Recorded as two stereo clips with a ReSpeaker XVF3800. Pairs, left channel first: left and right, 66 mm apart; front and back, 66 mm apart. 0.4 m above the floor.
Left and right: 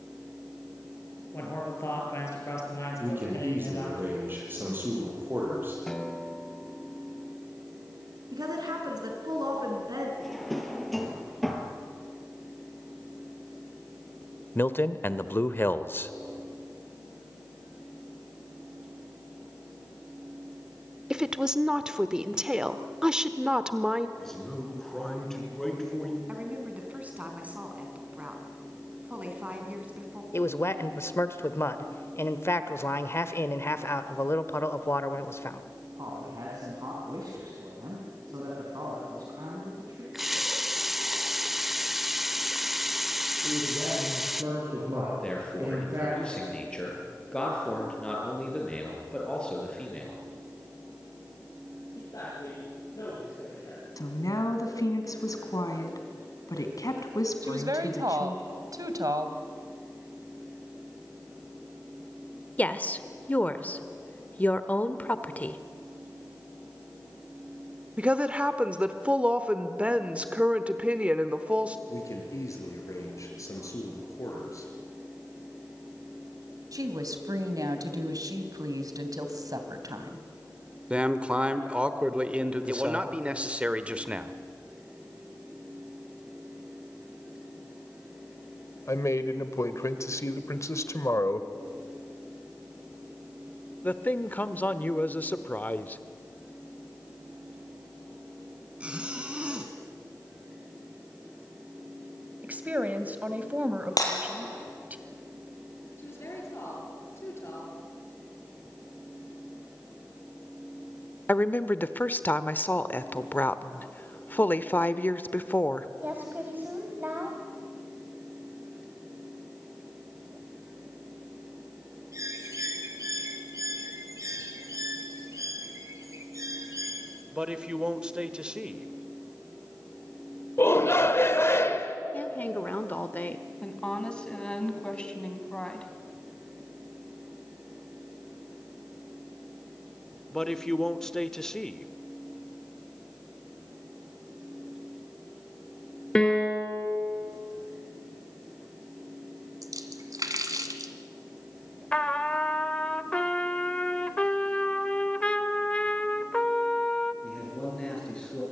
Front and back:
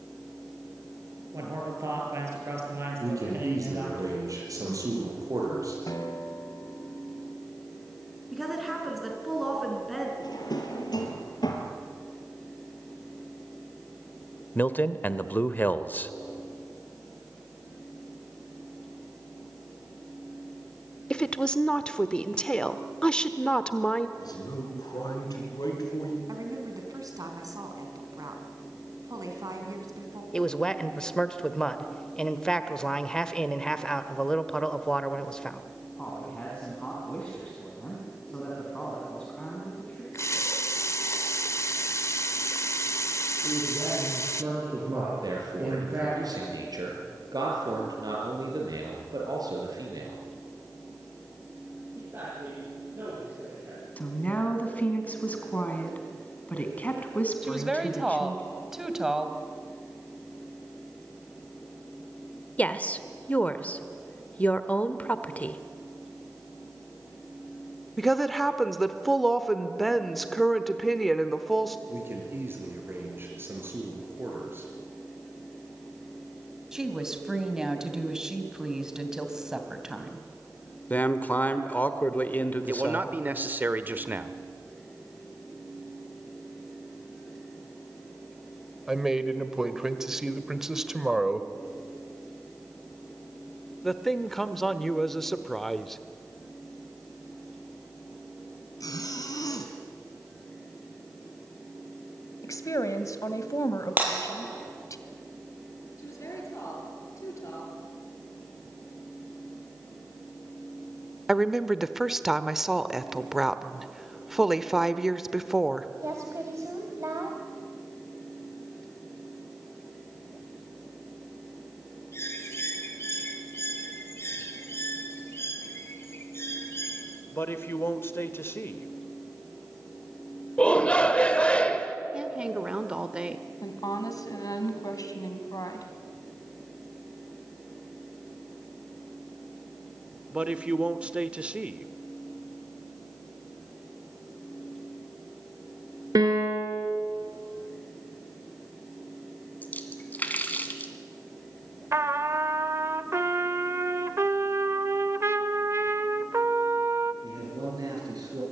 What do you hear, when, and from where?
1.3 s a man speaking: 145° left, 6.5 m; by 4.0 s 125° left, 8.5 m
3.0 s a man speaking: 145° right, 9 m
5.9 s a guitar: 10° left, 3 m
8.3 s a woman speaking: 90° right, 6 m
10.2 s a drawer: straight ahead, 3 m
14.6 s a man speaking: 50° left, 1.1 m
21.1 s a woman speaking: 40° right, 0.9 m
24.2 s a man speaking: 5° left, 6 m
26.3 s a woman speaking: 155° right, 4.5 m
30.3 s a man speaking: 75° left, 1.3 m
36.0 s a man speaking: 70° right, 5 m
40.1 s a running tap: 5° right, 0.7 m
43.4 s a man speaking: 130° right, 7.5 m
45.2 s a man speaking: 165° left, 7 m
52.0 s a man speaking: 130° left, 10 m
54.0 s a woman speaking: 65° left, 3.5 m
57.4 s a woman speaking: 95° right, 2.5 m
62.6 s a woman speaking: 45° left, 1.2 m
68.0 s a woman speaking: 85° right, 1.1 m
71.9 s a man speaking: 125° left, 6 m
76.7 s a woman speaking: 100° right, 3 m
80.9 s a man speaking: 35° right, 1.6 m
82.7 s a man speaking: 145° right, 1.3 m
88.9 s a man speaking: 100° left, 1.5 m
93.8 s a man speaking: 80° left, 1.0 m
98.8 s a zipper: 20° right, 3 m
102.4 s a woman speaking: 25° right, 2 m
104.0 s breaking glass: 115° left, 6.5 m
106.0 s a woman speaking: 40° left, 8 m
111.3 s a woman speaking: 100° left, 0.9 m
116.0 s a woman speaking: 145° right, 2.5 m
122.1 s a bird: 50° right, 2.5 m
127.3 s a man speaking: 20° right, 1.6 m
130.6 s a shout: 65° left, 1.5 m
132.1 s a woman speaking: 120° left, 1.1 m
133.6 s a woman speaking: 15° left, 3 m
140.3 s a man speaking: 155° left, 1.0 m
146.2 s a piano: 165° left, 3 m
149.6 s a splash: 65° right, 2 m
151.9 s a trumpet: 155° left, 1.0 m
157.2 s a man speaking: 170° left, 8.5 m